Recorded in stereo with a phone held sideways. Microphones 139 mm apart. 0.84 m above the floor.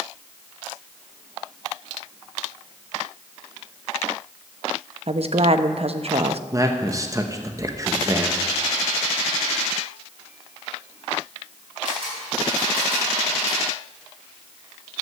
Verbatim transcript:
I was glad when Cousin Charles... Blackness touched the picture there.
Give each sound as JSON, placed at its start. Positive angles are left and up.
{"t": 5.1, "sound": "a woman speaking", "side_deg": -50, "distance_m": 0.7}
{"t": 6.5, "sound": "a man speaking", "side_deg": -25, "distance_m": 1.0}
{"t": 11.8, "sound": "a camera shutter", "side_deg": -45, "distance_m": 5.0}